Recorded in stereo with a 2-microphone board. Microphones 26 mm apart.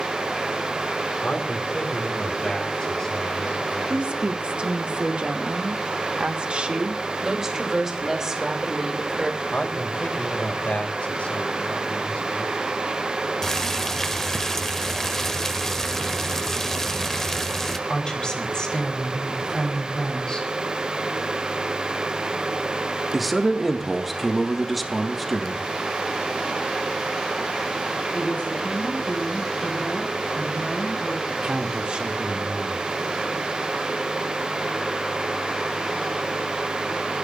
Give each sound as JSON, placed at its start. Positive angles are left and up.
{"t": 1.2, "sound": "a man speaking", "side_deg": 50, "distance_m": 3.5}
{"t": 3.9, "sound": "a woman speaking", "side_deg": -45, "distance_m": 1.7}
{"t": 7.2, "sound": "a woman speaking", "side_deg": -20, "distance_m": 2.5}
{"t": 9.5, "sound": "a man speaking", "side_deg": 65, "distance_m": 2.5}
{"t": 13.4, "sound": "boiling", "side_deg": 15, "distance_m": 1.0}
{"t": 17.9, "sound": "a woman speaking", "side_deg": 30, "distance_m": 3.5}
{"t": 23.1, "sound": "a man speaking", "side_deg": 0, "distance_m": 1.6}
{"t": 28.1, "sound": "a woman speaking", "side_deg": 80, "distance_m": 8.0}
{"t": 31.3, "sound": "a man speaking", "side_deg": -45, "distance_m": 2.5}